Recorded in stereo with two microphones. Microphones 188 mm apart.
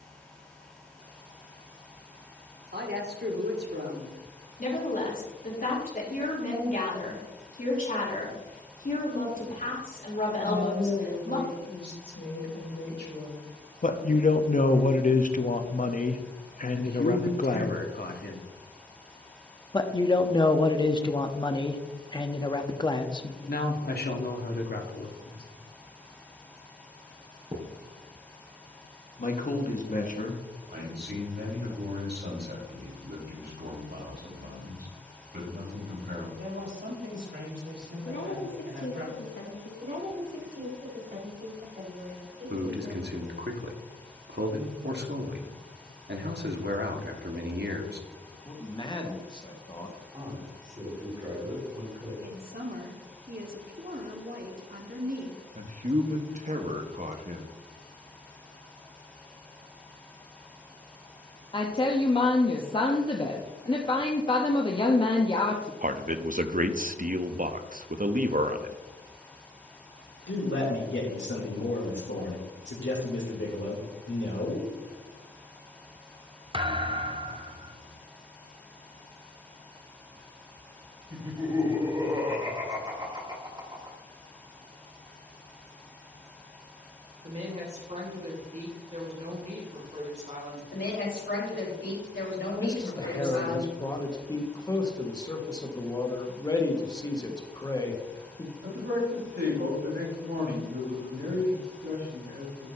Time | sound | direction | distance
2.7 | a woman speaking | 65° right (ahead or behind) | 2 m
4.6 | a woman speaking | 45° left (ahead or behind) | 3 m
10.4 | a woman speaking | 70° left (ahead or behind) | 4 m
13.8 | a man speaking | 45° left (ahead or behind) | 0.8 m
16.7 | a man speaking | 60° left (ahead or behind) | 1.4 m
19.7 | a man speaking | 25° left (ahead or behind) | 0.8 m
23.4 | a man speaking | 60° left (ahead or behind) | 1.4 m
27.5 | a thud | 30° right (ahead or behind) | 3 m
29.2 | a man speaking | 45° left (ahead or behind) | 1.2 m
30.7 | a man speaking | 60° right (ahead or behind) | 4 m
36.4 | a man speaking | 75° right (ahead or behind) | 3.5 m
38.0 | a woman speaking | 80° left | 3.5 m
39.8 | a woman speaking | 50° right (ahead or behind) | 4 m
42.5 | a man speaking | 65° right (ahead or behind) | 1.4 m
48.5 | a man speaking | 25° left (ahead or behind) | 1.2 m
50.1 | a man speaking | 30° right (ahead or behind) | 4 m
52.2 | a woman speaking | 55° right (ahead or behind) | 1.4 m
55.5 | a man speaking | 40° right (ahead or behind) | 1.1 m
61.5 | a woman speaking | 25° left (ahead or behind) | 0.8 m
65.8 | a man speaking | 45° right (ahead or behind) | 0.6 m
70.3 | a man speaking | 75° left (ahead or behind) | 2.5 m
76.5 | a thud | 25° right (ahead or behind) | 0.8 m
81.1 | laughter | 25° right (ahead or behind) | 3.5 m
87.2 | a woman speaking | 35° right (ahead or behind) | 2.5 m
90.7 | a woman speaking | 70° left (ahead or behind) | 4 m
92.6 | a man speaking | 20° left (ahead or behind) | 1.3 m
98.6 | a man speaking | 65° right (ahead or behind) | 4 m